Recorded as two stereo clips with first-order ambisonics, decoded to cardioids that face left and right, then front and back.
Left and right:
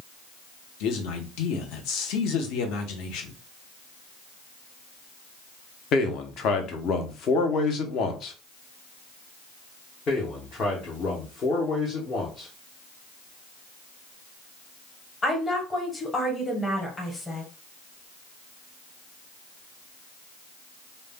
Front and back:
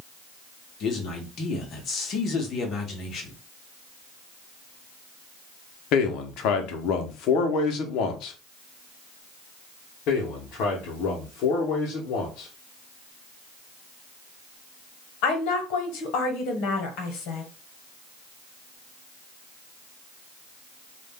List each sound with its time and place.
0.8 s a man speaking: 60° left, 0.8 m
5.9 s a man speaking: 40° left, 0.7 m
10.1 s a man speaking: 30° left, 0.8 m
15.2 s a woman speaking: 15° left, 1.0 m